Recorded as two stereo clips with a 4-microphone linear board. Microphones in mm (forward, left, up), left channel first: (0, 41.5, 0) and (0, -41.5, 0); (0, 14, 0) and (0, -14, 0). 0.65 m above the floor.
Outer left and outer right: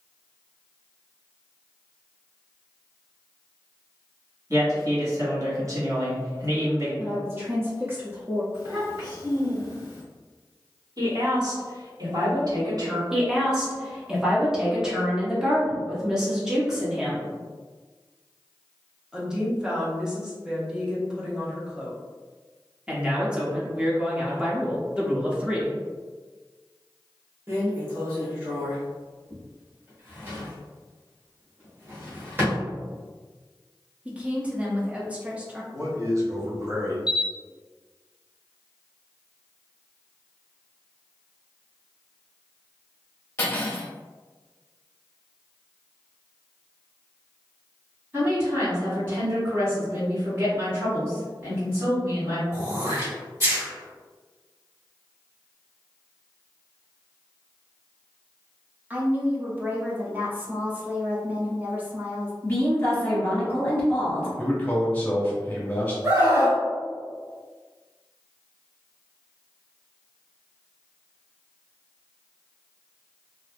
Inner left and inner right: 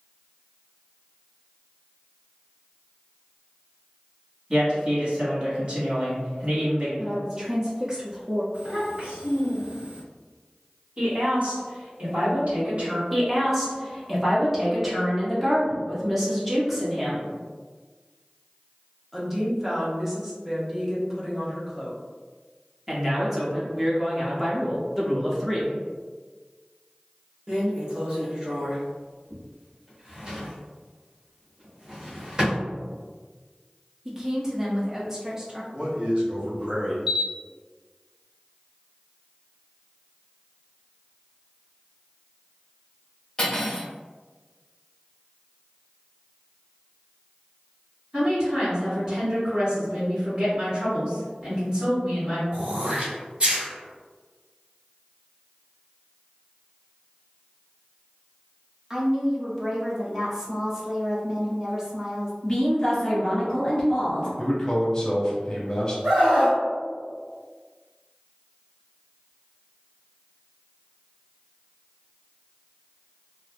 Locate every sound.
4.5 s a man speaking: 40° right (ahead or behind), 1.5 m
7.0 s a woman speaking: 30° right (ahead or behind), 0.5 m
8.5 s a child speaking: 55° right (ahead or behind), 1.6 m
11.0 s a woman speaking: 50° right (ahead or behind), 1.5 m
13.1 s a woman speaking: 5° right (ahead or behind), 0.9 m
19.1 s a woman speaking: 5° right (ahead or behind), 0.8 m
22.9 s a man speaking: 10° right (ahead or behind), 0.6 m
27.5 s a drawer: 25° right (ahead or behind), 1.0 m
34.0 s a woman speaking: 15° right (ahead or behind), 0.6 m
35.7 s a man speaking: 35° right (ahead or behind), 1.0 m
37.1 s a camera shutter: 10° right (ahead or behind), 0.5 m
43.4 s cutlery clinking: 30° left (ahead or behind), 0.9 m
48.1 s a woman speaking: 25° right (ahead or behind), 1.8 m
52.5 s throat clearing: 35° right (ahead or behind), 1.9 m
58.9 s a woman speaking: 20° right (ahead or behind), 0.6 m
62.4 s a woman speaking: 25° left (ahead or behind), 1.7 m
64.4 s a man speaking: 20° left (ahead or behind), 0.9 m
66.0 s a scream: 25° right (ahead or behind), 1.5 m